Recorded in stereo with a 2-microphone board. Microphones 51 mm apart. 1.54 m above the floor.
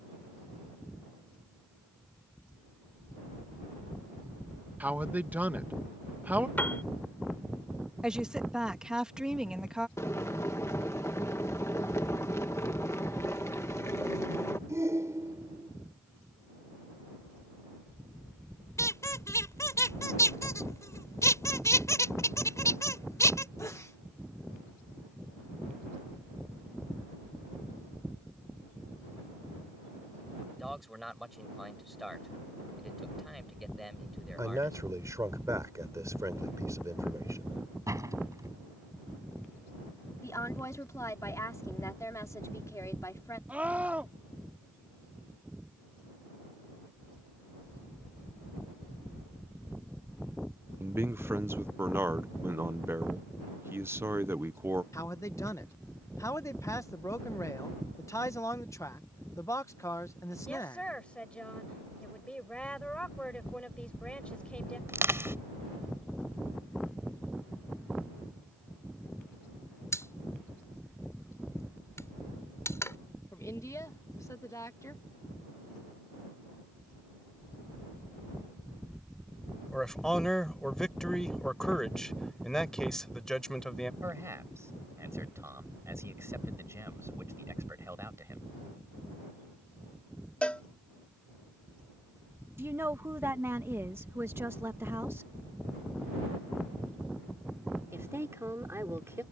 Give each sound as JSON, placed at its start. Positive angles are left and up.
{"t": 4.8, "sound": "a man speaking", "side_deg": -35}
{"t": 6.6, "sound": "a piano", "side_deg": 40}
{"t": 8.0, "sound": "a woman speaking", "side_deg": -15}
{"t": 10.0, "sound": "boiling", "side_deg": 70}
{"t": 14.7, "sound": "a shout", "side_deg": -70}
{"t": 18.8, "sound": "a squeak", "side_deg": 75}
{"t": 23.6, "sound": "a sneeze", "side_deg": 70}
{"t": 30.5, "sound": "a man speaking", "side_deg": 0}
{"t": 34.4, "sound": "a man speaking", "side_deg": -85}
{"t": 37.9, "sound": "a door slam", "side_deg": -90}
{"t": 40.2, "sound": "a woman speaking", "side_deg": 80}
{"t": 43.5, "sound": "a scream", "side_deg": -30}
{"t": 50.8, "sound": "a man speaking", "side_deg": -50}
{"t": 54.9, "sound": "a man speaking", "side_deg": 80}
{"t": 60.5, "sound": "a woman speaking", "side_deg": 20}
{"t": 64.9, "sound": "crushing", "side_deg": -55}
{"t": 69.9, "sound": "a pop", "side_deg": 65}
{"t": 73.3, "sound": "a woman speaking", "side_deg": 85}
{"t": 79.7, "sound": "a man speaking", "side_deg": 10}
{"t": 84.0, "sound": "a man speaking", "side_deg": -60}
{"t": 90.4, "sound": "a cowbell", "side_deg": 25}
{"t": 92.6, "sound": "a woman speaking", "side_deg": -50}
{"t": 97.9, "sound": "a woman speaking", "side_deg": -60}